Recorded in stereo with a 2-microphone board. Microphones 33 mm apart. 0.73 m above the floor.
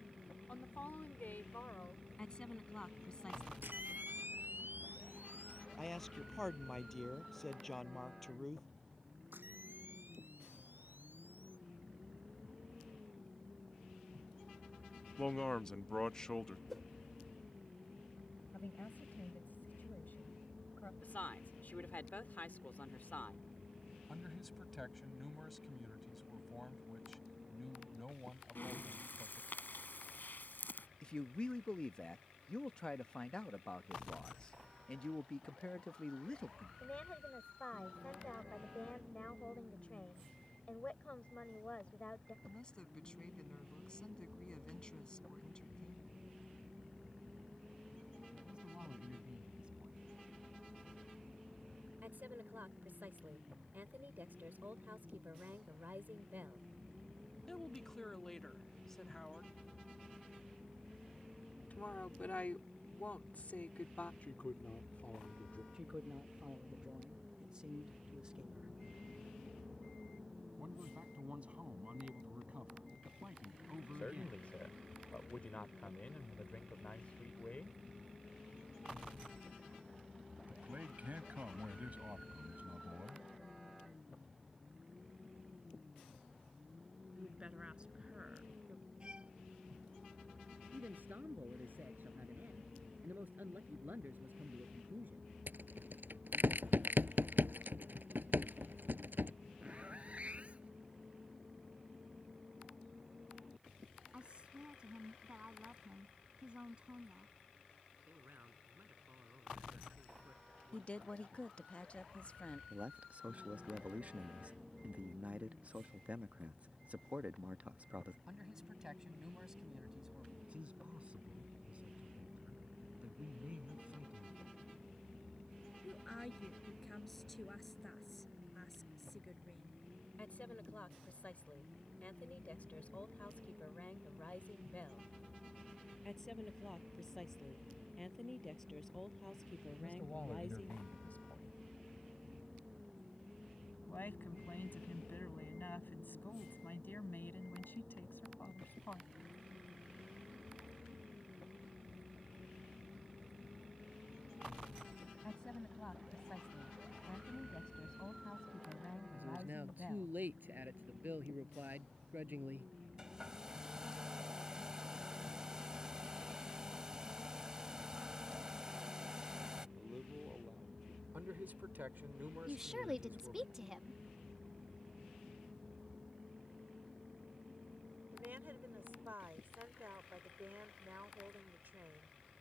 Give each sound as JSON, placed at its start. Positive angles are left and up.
{"t": 0.5, "sound": "a woman speaking", "side_deg": 50}
{"t": 2.2, "sound": "a woman speaking", "side_deg": 25}
{"t": 3.6, "sound": "a camera shutter", "side_deg": -80}
{"t": 5.8, "sound": "a man speaking", "side_deg": 10}
{"t": 9.3, "sound": "a camera shutter", "side_deg": -85}
{"t": 15.2, "sound": "a man speaking", "side_deg": 20}
{"t": 16.7, "sound": "a whoosh", "side_deg": 5}
{"t": 18.5, "sound": "a woman speaking", "side_deg": 65}
{"t": 21.0, "sound": "a woman speaking", "side_deg": 60}
{"t": 24.1, "sound": "a man speaking", "side_deg": 0}
{"t": 28.6, "sound": "breathing", "side_deg": 75}
{"t": 31.0, "sound": "a man speaking", "side_deg": 30}
{"t": 36.8, "sound": "a woman speaking", "side_deg": 40}
{"t": 42.5, "sound": "a woman speaking", "side_deg": 25}
{"t": 48.5, "sound": "a man speaking", "side_deg": -30}
{"t": 52.0, "sound": "a woman speaking", "side_deg": -70}
{"t": 57.5, "sound": "a woman speaking", "side_deg": 15}
{"t": 61.7, "sound": "a woman speaking", "side_deg": 50}
{"t": 64.2, "sound": "a man speaking", "side_deg": 50}
{"t": 65.7, "sound": "a man speaking", "side_deg": -30}
{"t": 70.6, "sound": "a man speaking", "side_deg": -40}
{"t": 73.9, "sound": "a man speaking", "side_deg": 45}
{"t": 80.5, "sound": "a man speaking", "side_deg": -50}
{"t": 87.1, "sound": "a woman speaking", "side_deg": -30}
{"t": 89.0, "sound": "a violin", "side_deg": -35}
{"t": 90.7, "sound": "a man speaking", "side_deg": -65}
{"t": 95.5, "sound": "a rattle", "side_deg": -70}
{"t": 99.6, "sound": "a zipper", "side_deg": -40}
{"t": 104.1, "sound": "a woman speaking", "side_deg": -35}
{"t": 108.1, "sound": "a man speaking", "side_deg": -80}
{"t": 110.7, "sound": "a woman speaking", "side_deg": 40}
{"t": 112.7, "sound": "a man speaking", "side_deg": -45}
{"t": 118.3, "sound": "a man speaking", "side_deg": -20}
{"t": 120.4, "sound": "a man speaking", "side_deg": -40}
{"t": 125.8, "sound": "a woman speaking", "side_deg": 5}
{"t": 130.2, "sound": "a woman speaking", "side_deg": 50}
{"t": 136.1, "sound": "a woman speaking", "side_deg": 10}
{"t": 139.8, "sound": "a man speaking", "side_deg": 50}
{"t": 143.8, "sound": "a woman speaking", "side_deg": 75}
{"t": 155.2, "sound": "a woman speaking", "side_deg": 30}
{"t": 159.1, "sound": "a man speaking", "side_deg": -65}
{"t": 163.0, "sound": "a hair dryer", "side_deg": -20}
{"t": 169.8, "sound": "a man speaking", "side_deg": 0}
{"t": 171.1, "sound": "a man speaking", "side_deg": -65}
{"t": 172.5, "sound": "a woman speaking", "side_deg": -15}
{"t": 178.1, "sound": "a woman speaking", "side_deg": -80}